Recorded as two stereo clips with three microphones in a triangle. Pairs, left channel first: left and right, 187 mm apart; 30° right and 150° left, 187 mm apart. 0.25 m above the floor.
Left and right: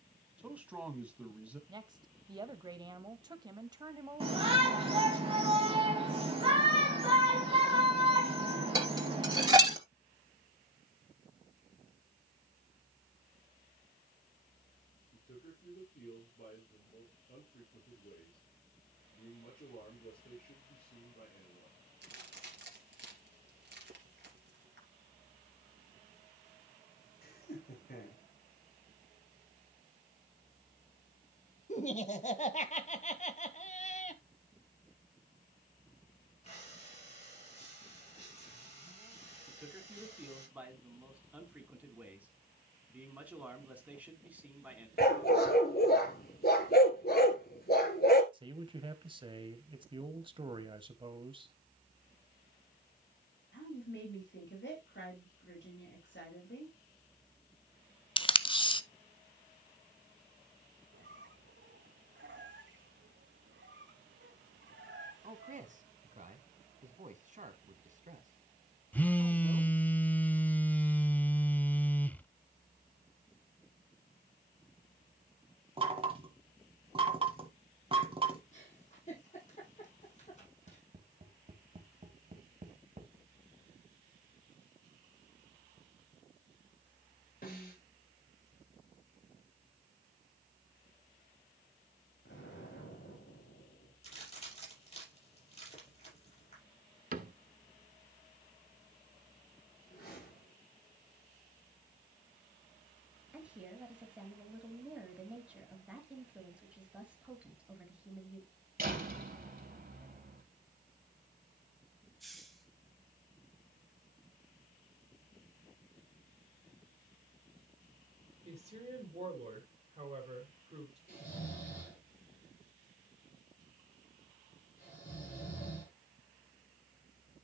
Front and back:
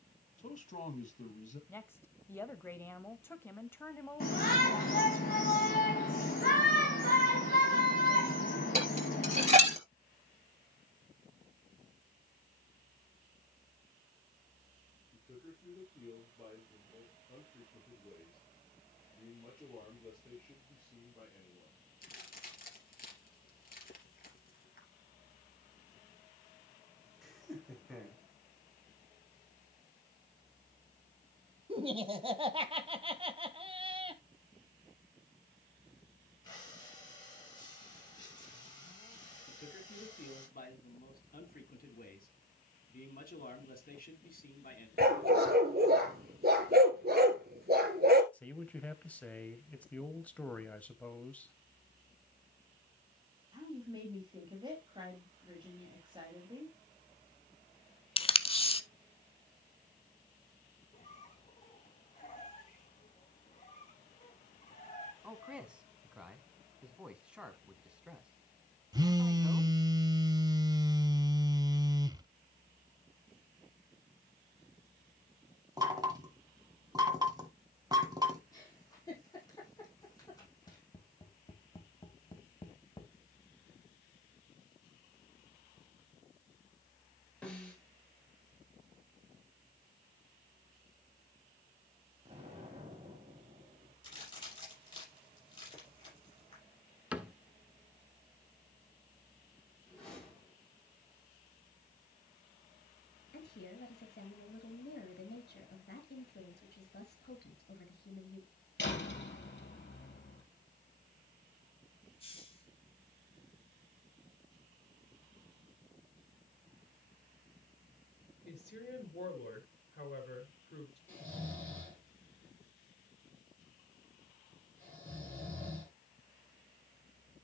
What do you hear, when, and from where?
0.4 s a man speaking: 10° right, 1.7 m
1.7 s a woman speaking: 85° right, 0.9 m
4.2 s a shout: 35° right, 1.9 m
8.8 s dishes clattering: 155° right, 2.5 m
15.1 s a man speaking: 50° left, 5.5 m
22.0 s a crack: 70° right, 3 m
27.2 s laughter: 60° left, 4 m
31.7 s laughter: 105° left, 1.2 m
36.4 s breathing: 35° left, 6 m
39.5 s a man speaking: 10° right, 2.5 m
45.0 s a dog barking: 120° left, 1.6 m
48.3 s a man speaking: 105° right, 1.1 m
53.5 s a woman speaking: 85° left, 5 m
58.2 s tape being pulled: 25° left, 0.5 m
60.9 s a squeak: 85° right, 1.8 m
65.2 s a man speaking: 125° right, 1.7 m
68.9 s a phone buzzing: 155° left, 0.5 m
75.8 s knocking: 145° right, 1.8 m
78.5 s a giggle: 40° left, 5.5 m
80.4 s tapping: 75° right, 1.6 m
87.4 s a snare drum: 55° left, 5 m
92.2 s an explosion: 95° left, 3.5 m
94.0 s a crack: 35° left, 7 m
97.1 s a cupboard door: 125° right, 0.9 m
99.9 s a whoosh: 55° left, 8 m
103.3 s a woman speaking: 5° right, 4 m
108.8 s a door slam: 50° right, 4 m
112.2 s a hiss: straight ahead, 1.5 m
118.5 s a woman speaking: 40° right, 3.5 m
121.1 s snoring: 50° left, 6.5 m